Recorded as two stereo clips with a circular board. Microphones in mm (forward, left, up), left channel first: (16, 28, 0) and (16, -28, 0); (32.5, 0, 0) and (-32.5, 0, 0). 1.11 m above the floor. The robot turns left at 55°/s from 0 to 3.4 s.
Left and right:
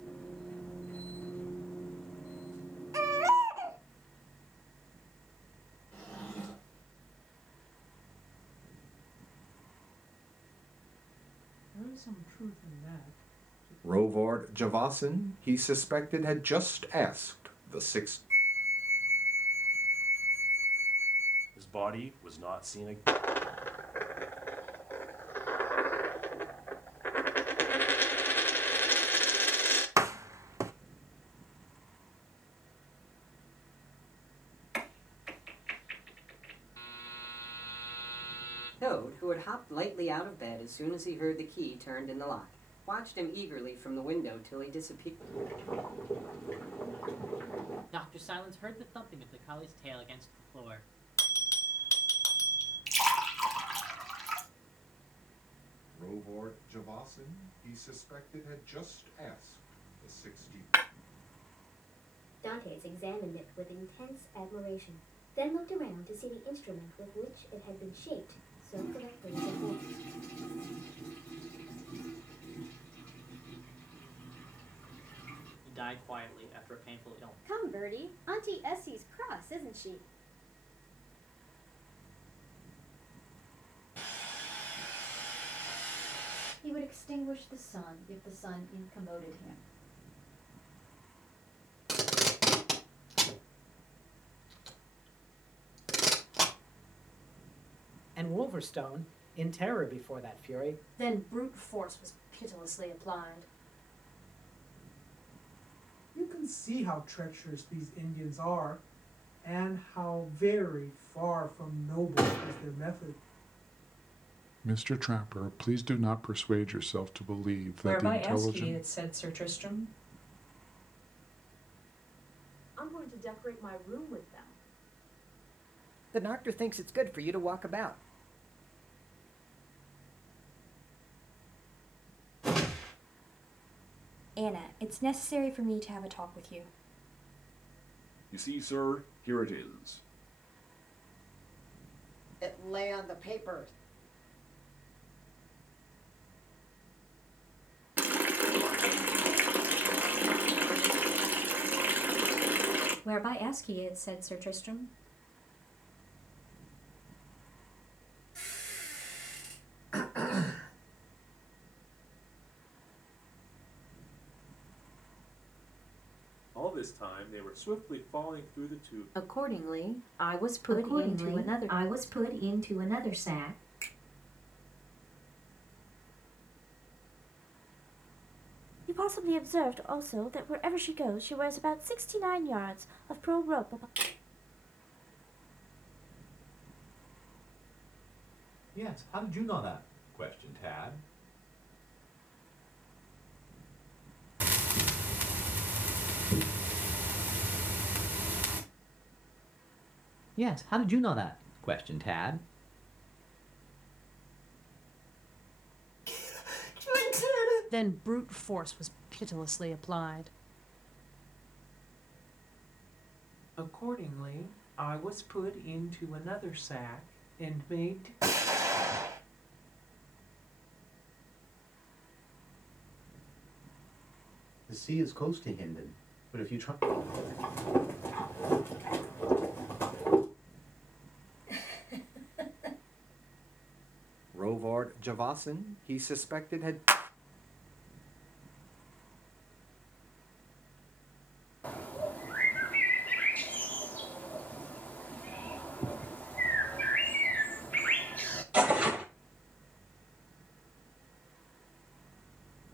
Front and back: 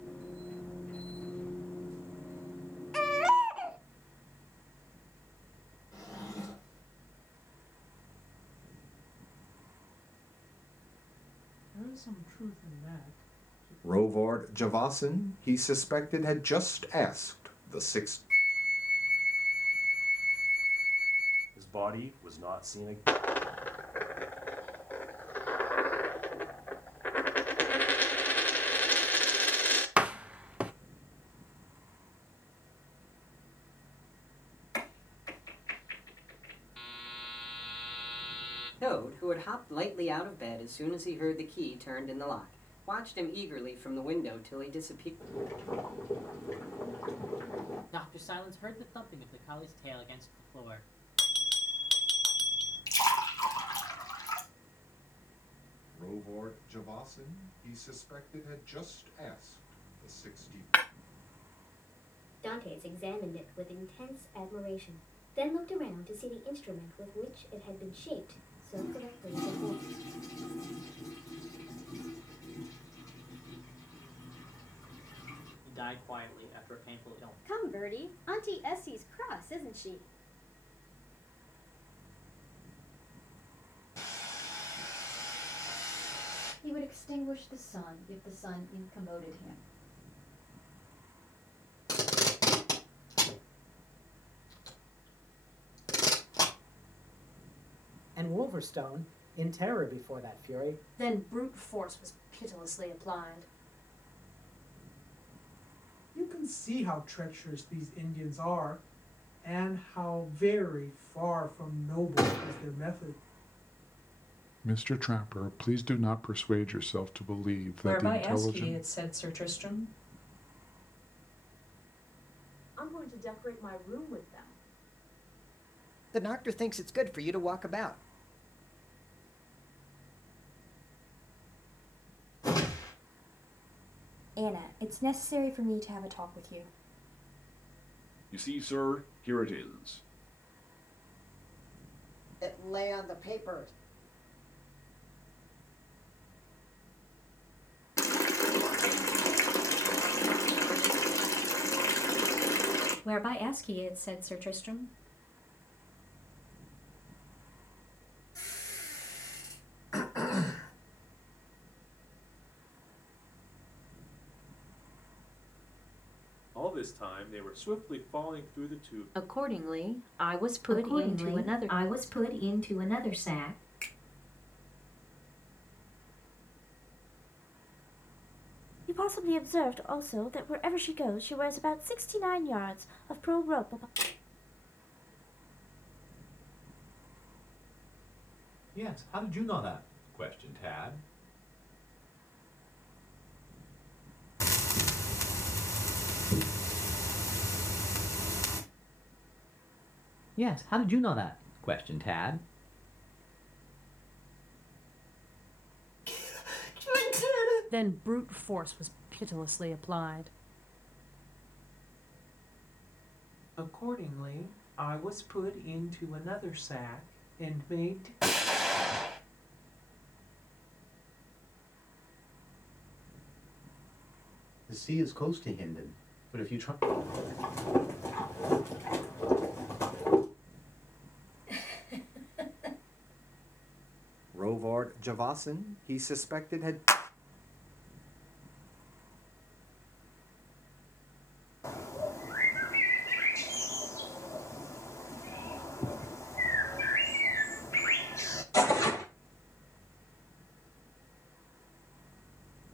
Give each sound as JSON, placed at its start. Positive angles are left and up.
{"t": 2.9, "sound": "a baby crying", "azimuth_deg": -85, "distance_m": 1.0}
{"t": 5.9, "sound": "a drawer", "azimuth_deg": 30, "distance_m": 6.0}
{"t": 11.7, "sound": "a woman speaking", "azimuth_deg": 35, "distance_m": 5.0}
{"t": 13.8, "sound": "a man speaking", "azimuth_deg": -40, "distance_m": 1.3}
{"t": 18.3, "sound": "a flute", "azimuth_deg": -100, "distance_m": 0.9}
{"t": 21.6, "sound": "a man speaking", "azimuth_deg": 180, "distance_m": 1.6}
{"t": 23.1, "sound": "a dropped coin", "azimuth_deg": 55, "distance_m": 1.1}
{"t": 30.0, "sound": "a door slam", "azimuth_deg": -110, "distance_m": 0.6}
{"t": 34.7, "sound": "a crack", "azimuth_deg": -10, "distance_m": 2.5}
{"t": 36.8, "sound": "a buzzer", "azimuth_deg": 80, "distance_m": 1.6}
{"t": 38.8, "sound": "a man speaking", "azimuth_deg": 55, "distance_m": 3.0}
{"t": 45.2, "sound": "boiling", "azimuth_deg": 35, "distance_m": 4.0}
{"t": 47.9, "sound": "a man speaking", "azimuth_deg": -15, "distance_m": 2.0}
{"t": 51.2, "sound": "a bell", "azimuth_deg": 85, "distance_m": 2.5}
{"t": 52.9, "sound": "a splash", "azimuth_deg": 5, "distance_m": 1.9}
{"t": 55.9, "sound": "a man speaking", "azimuth_deg": 40, "distance_m": 6.5}
{"t": 60.7, "sound": "breaking glass", "azimuth_deg": -60, "distance_m": 2.5}
{"t": 62.4, "sound": "a woman speaking", "azimuth_deg": 60, "distance_m": 4.0}
{"t": 68.7, "sound": "a toilet flushing", "azimuth_deg": 25, "distance_m": 7.0}
{"t": 75.7, "sound": "a man speaking", "azimuth_deg": 10, "distance_m": 3.5}
{"t": 77.5, "sound": "a woman speaking", "azimuth_deg": -50, "distance_m": 2.5}
{"t": 84.0, "sound": "sawing", "azimuth_deg": 30, "distance_m": 2.5}
{"t": 86.6, "sound": "a woman speaking", "azimuth_deg": 25, "distance_m": 5.0}
{"t": 91.9, "sound": "tape being pulled", "azimuth_deg": 0, "distance_m": 2.5}
{"t": 98.2, "sound": "a man speaking", "azimuth_deg": -175, "distance_m": 1.3}
{"t": 101.0, "sound": "a woman speaking", "azimuth_deg": 45, "distance_m": 5.5}
{"t": 106.2, "sound": "a woman speaking", "azimuth_deg": 55, "distance_m": 4.0}
{"t": 112.2, "sound": "a gunshot", "azimuth_deg": 30, "distance_m": 7.0}
{"t": 114.6, "sound": "a man speaking", "azimuth_deg": -30, "distance_m": 0.7}
{"t": 117.8, "sound": "a woman speaking", "azimuth_deg": 30, "distance_m": 7.0}
{"t": 122.8, "sound": "a woman speaking", "azimuth_deg": 25, "distance_m": 5.5}
{"t": 126.1, "sound": "a man speaking", "azimuth_deg": -75, "distance_m": 0.8}
{"t": 132.4, "sound": "a whoosh", "azimuth_deg": 10, "distance_m": 3.0}
{"t": 134.4, "sound": "a woman speaking", "azimuth_deg": -170, "distance_m": 1.5}
{"t": 138.3, "sound": "a man speaking", "azimuth_deg": 70, "distance_m": 1.7}
{"t": 142.4, "sound": "a woman speaking", "azimuth_deg": 20, "distance_m": 3.0}
{"t": 148.0, "sound": "a running tap", "azimuth_deg": -35, "distance_m": 1.1}
{"t": 153.1, "sound": "a woman speaking", "azimuth_deg": 60, "distance_m": 1.8}
{"t": 158.3, "sound": "a squeak", "azimuth_deg": 15, "distance_m": 3.5}
{"t": 159.9, "sound": "throat clearing", "azimuth_deg": 25, "distance_m": 7.0}
{"t": 166.6, "sound": "a man speaking", "azimuth_deg": 65, "distance_m": 2.5}
{"t": 169.2, "sound": "a woman speaking", "azimuth_deg": 105, "distance_m": 1.5}
{"t": 170.7, "sound": "a woman speaking", "azimuth_deg": -65, "distance_m": 2.5}
{"t": 173.8, "sound": "a finger snap", "azimuth_deg": 70, "distance_m": 4.0}
{"t": 178.9, "sound": "a woman speaking", "azimuth_deg": -50, "distance_m": 0.9}
{"t": 184.0, "sound": "a camera shutter", "azimuth_deg": -30, "distance_m": 2.5}
{"t": 188.8, "sound": "a man speaking", "azimuth_deg": 55, "distance_m": 4.5}
{"t": 194.4, "sound": "a thud", "azimuth_deg": -35, "distance_m": 2.5}
{"t": 200.4, "sound": "a man speaking", "azimuth_deg": 20, "distance_m": 0.7}
{"t": 206.1, "sound": "a sneeze", "azimuth_deg": 55, "distance_m": 6.0}
{"t": 207.7, "sound": "a woman speaking", "azimuth_deg": 155, "distance_m": 0.6}
{"t": 213.6, "sound": "a woman speaking", "azimuth_deg": 40, "distance_m": 2.5}
{"t": 218.2, "sound": "an explosion", "azimuth_deg": -95, "distance_m": 1.4}
{"t": 224.7, "sound": "a man speaking", "azimuth_deg": 50, "distance_m": 5.5}
{"t": 226.8, "sound": "breathing", "azimuth_deg": 45, "distance_m": 2.5}
{"t": 231.5, "sound": "a giggle", "azimuth_deg": 55, "distance_m": 5.0}
{"t": 234.3, "sound": "a man speaking", "azimuth_deg": -140, "distance_m": 0.9}
{"t": 236.9, "sound": "a clap", "azimuth_deg": -40, "distance_m": 0.7}
{"t": 241.6, "sound": "a bird", "azimuth_deg": 35, "distance_m": 1.1}
{"t": 248.5, "sound": "tearing paper", "azimuth_deg": -25, "distance_m": 2.0}